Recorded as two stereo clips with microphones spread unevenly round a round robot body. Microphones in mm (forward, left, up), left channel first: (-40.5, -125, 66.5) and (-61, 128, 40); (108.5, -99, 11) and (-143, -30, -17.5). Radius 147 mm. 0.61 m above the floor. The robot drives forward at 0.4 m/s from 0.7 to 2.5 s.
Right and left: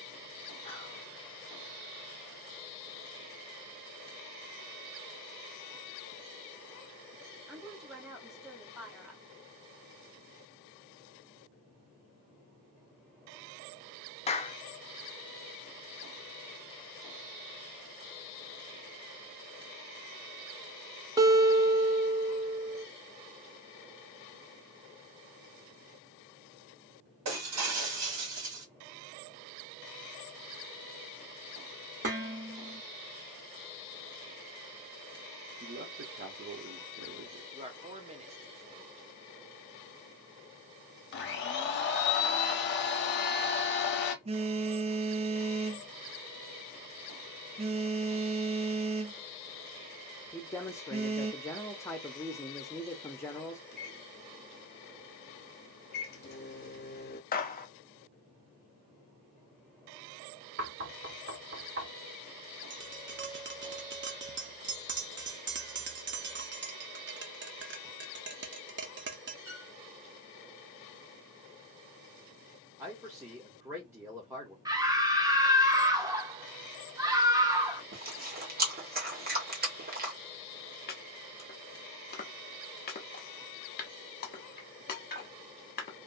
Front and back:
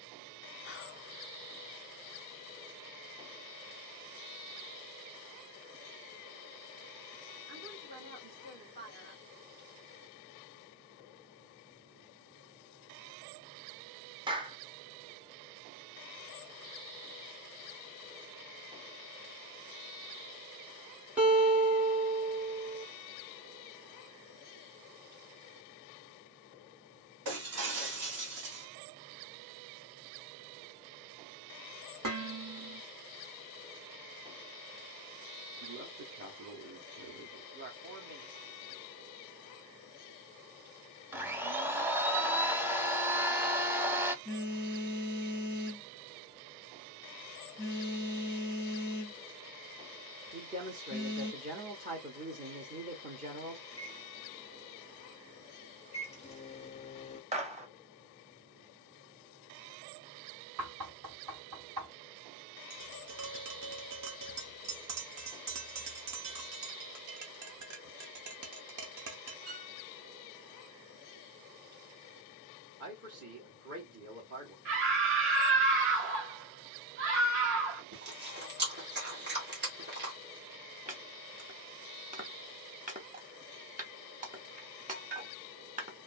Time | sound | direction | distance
0.7 | whispering | 20° right | 1.1 m
7.5 | a woman speaking | 175° left | 1.5 m
14.3 | a clap | 145° right | 0.5 m
21.2 | a guitar | 110° left | 0.9 m
27.2 | breaking glass | 120° left | 1.2 m
32.0 | dishes clattering | 140° left | 1.4 m
35.6 | a man speaking | 125° left | 0.9 m
37.5 | a man speaking | 145° left | 1.1 m
41.1 | a blender | 110° right | 0.6 m
44.2 | a phone buzzing | 65° left | 0.5 m
50.3 | a man speaking | 165° right | 0.8 m
53.7 | a microwave | 70° right | 0.6 m
57.3 | a gunshot | 140° right | 0.9 m
60.6 | knocking | 140° left | 2 m
62.7 | tapping | 140° left | 0.7 m
69.5 | a violin | 175° left | 0.9 m
72.8 | a man speaking | 160° left | 1.4 m
74.7 | a scream | 160° left | 1.3 m
77.9 | chewing | 130° left | 1.2 m
80.9 | chopping | 140° right | 1.0 m